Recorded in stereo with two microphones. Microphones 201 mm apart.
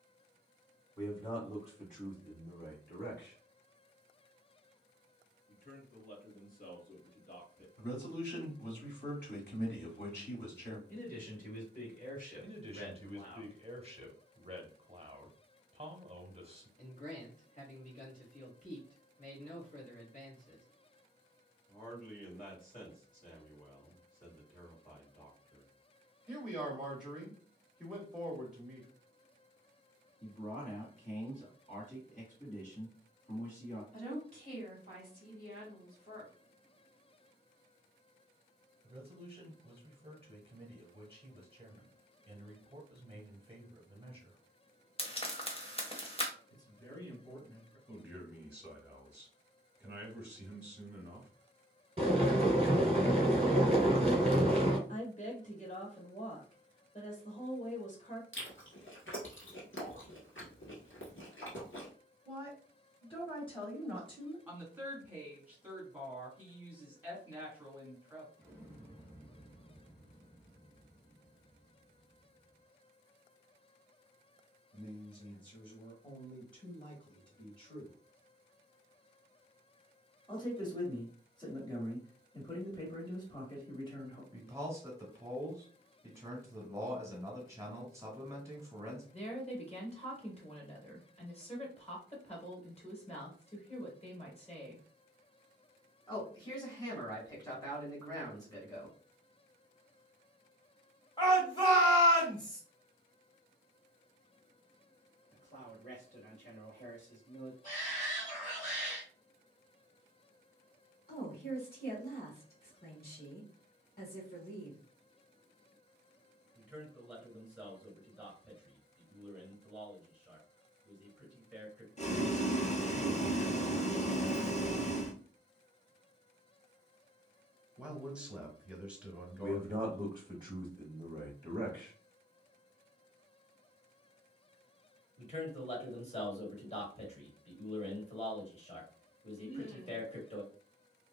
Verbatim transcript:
We have not looked for truth in the right direction. He turned the letter themselves over to Doc Pitt. The resolution was referred to a committee of which he was chairman. In addition to his big airship, In addition Red to Cloud. his big airship, Red Cloud, Tom owned a... And Grant, having begun to feel piqued, made no further advances. Hardly in that sense, Samuel, said the terrified doctor. Here we are, Marjorie. He went forward to meet her. He brought out Kane's Arctic expedition from which the... I don't care if I see the Admiral's fur. The resolution was referred to a committee of which he was chairman, and a report was made in favor of the measure. It's very important. Oh dear me, sighed Alice. Can I ever see him soon enough? I begged to get off and walk, but as the whole way was carpet... Why, don't I tell you not to? On the third page, third bar, he uses F natural in trouble. Maine's answers were only too likely to be true. I'll take this with me, said Montgomery, and putting the paper into his pocket, he returned home. Repulsed at the polls, he turned to the law as another channel, supplementing forensic. There they began talking to one another, and his servant popped the pebble into his mouth to hear what they might say. Oh, here's a hammer I picked up out in the grounds a bit ago. Advance! The cloud rested on General Harris's military. Oh, here is tea at last, exclaimed she, as if relieved. He turned the letter themselves over to Doc Petrie, the Ullaren philology sharp, who was a pretty fair critic. While one slept, the other stood on guard. We have not looked for truth in the right direction. He turned the letter themselves over to Doc Petrie, the Ullaren philology sharp, who was a pretty fair crypto...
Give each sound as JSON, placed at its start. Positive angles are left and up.
{"t": 1.0, "sound": "a man speaking", "side_deg": 20, "distance_m": 1.5}
{"t": 5.5, "sound": "a man speaking", "side_deg": 45, "distance_m": 1.3}
{"t": 7.8, "sound": "a man speaking", "side_deg": 60, "distance_m": 1.9}
{"t": 10.9, "sound": "a man speaking", "side_deg": 40, "distance_m": 1.8}
{"t": 12.4, "sound": "a man speaking", "side_deg": -30, "distance_m": 1.0}
{"t": 16.8, "sound": "a man speaking", "side_deg": 40, "distance_m": 1.6}
{"t": 21.7, "sound": "a man speaking", "side_deg": 45, "distance_m": 1.8}
{"t": 26.3, "sound": "a man speaking", "side_deg": -5, "distance_m": 1.2}
{"t": 30.2, "sound": "a man speaking", "side_deg": 40, "distance_m": 2.0}
{"t": 33.9, "sound": "a woman speaking", "side_deg": 45, "distance_m": 2.0}
{"t": 38.8, "sound": "a man speaking", "side_deg": -25, "distance_m": 1.1}
{"t": 45.0, "sound": "frying", "side_deg": 30, "distance_m": 0.7}
{"t": 46.5, "sound": "a man speaking", "side_deg": 15, "distance_m": 1.5}
{"t": 47.9, "sound": "a man speaking", "side_deg": -5, "distance_m": 1.1}
{"t": 52.0, "sound": "boiling", "side_deg": -30, "distance_m": 1.5}
{"t": 54.9, "sound": "a woman speaking", "side_deg": 35, "distance_m": 1.3}
{"t": 58.3, "sound": "chewing", "side_deg": 85, "distance_m": 1.2}
{"t": 62.2, "sound": "a woman speaking", "side_deg": 25, "distance_m": 1.6}
{"t": 64.5, "sound": "a woman speaking", "side_deg": -10, "distance_m": 1.5}
{"t": 68.4, "sound": "an explosion", "side_deg": -10, "distance_m": 0.9}
{"t": 74.7, "sound": "a man speaking", "side_deg": 25, "distance_m": 1.3}
{"t": 80.3, "sound": "a man speaking", "side_deg": 20, "distance_m": 1.5}
{"t": 84.3, "sound": "a man speaking", "side_deg": -15, "distance_m": 1.3}
{"t": 89.1, "sound": "a woman speaking", "side_deg": 30, "distance_m": 1.3}
{"t": 96.1, "sound": "a man speaking", "side_deg": 20, "distance_m": 1.5}
{"t": 101.2, "sound": "a shout", "side_deg": 20, "distance_m": 1.6}
{"t": 105.3, "sound": "a man speaking", "side_deg": 45, "distance_m": 1.4}
{"t": 107.6, "sound": "a shout", "side_deg": 45, "distance_m": 1.3}
{"t": 111.1, "sound": "a woman speaking", "side_deg": 50, "distance_m": 1.5}
{"t": 116.5, "sound": "a man speaking", "side_deg": -5, "distance_m": 1.8}
{"t": 122.0, "sound": "boiling", "side_deg": 35, "distance_m": 0.5}
{"t": 127.8, "sound": "a man speaking", "side_deg": -5, "distance_m": 0.9}
{"t": 129.4, "sound": "a man speaking", "side_deg": -25, "distance_m": 1.0}
{"t": 135.2, "sound": "a man speaking", "side_deg": 30, "distance_m": 1.6}
{"t": 139.4, "sound": "laughter", "side_deg": 30, "distance_m": 1.9}